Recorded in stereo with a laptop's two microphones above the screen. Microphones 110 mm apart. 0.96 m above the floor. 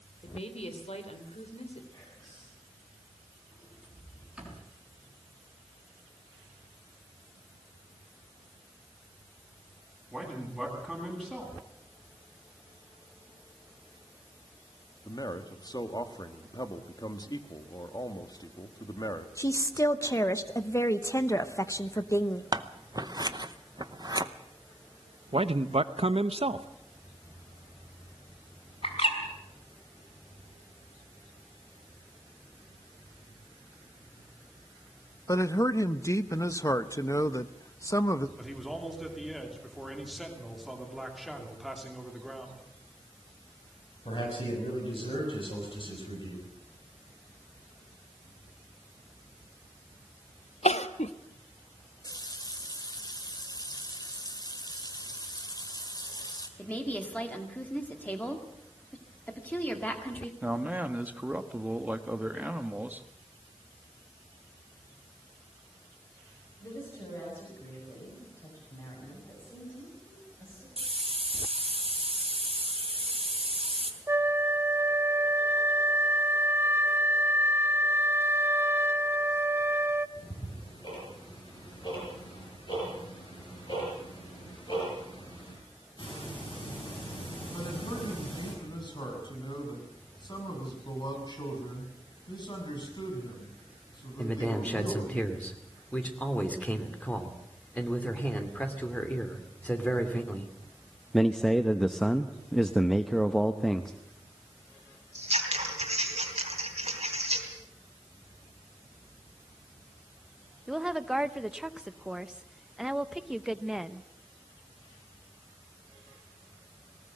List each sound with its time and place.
0.2 s a woman speaking: 75° left (ahead or behind), 3 m
1.9 s whispering: 35° left (ahead or behind), 7.5 m
3.5 s a sliding door: 10° right (ahead or behind), 4.5 m
10.1 s a man speaking: centre (ahead or behind), 9 m
15.1 s a man speaking: 40° left (ahead or behind), 1.7 m
19.4 s a woman speaking: 25° left (ahead or behind), 0.8 m
22.5 s scissors: 40° right (ahead or behind), 0.7 m
25.3 s a man speaking: 60° right (ahead or behind), 0.8 m
28.8 s a bird: 60° left (ahead or behind), 3 m
35.3 s a man speaking: 30° left (ahead or behind), 0.9 m
38.4 s a man speaking: 5° right (ahead or behind), 2.5 m
44.0 s a man speaking: 55° left (ahead or behind), 7 m
50.6 s crying: 80° left, 0.7 m
52.0 s a running tap: 40° left (ahead or behind), 2 m
56.6 s a woman speaking: 15° left (ahead or behind), 1.8 m
60.4 s a man speaking: 15° right (ahead or behind), 1.5 m
66.6 s a woman speaking: 40° left (ahead or behind), 6.5 m
70.8 s a hiss: 60° right (ahead or behind), 3 m
74.1 s a flute: 20° right (ahead or behind), 0.5 m
80.2 s ticking: 50° left (ahead or behind), 6 m
86.0 s a hiss: 50° left (ahead or behind), 6 m
87.5 s a man speaking: 40° left (ahead or behind), 7 m
94.2 s a man speaking: 15° left (ahead or behind), 2.5 m
101.1 s a man speaking: 5° left (ahead or behind), 0.9 m
105.2 s scissors: 75° right (ahead or behind), 3 m
110.7 s a woman speaking: 10° right (ahead or behind), 0.6 m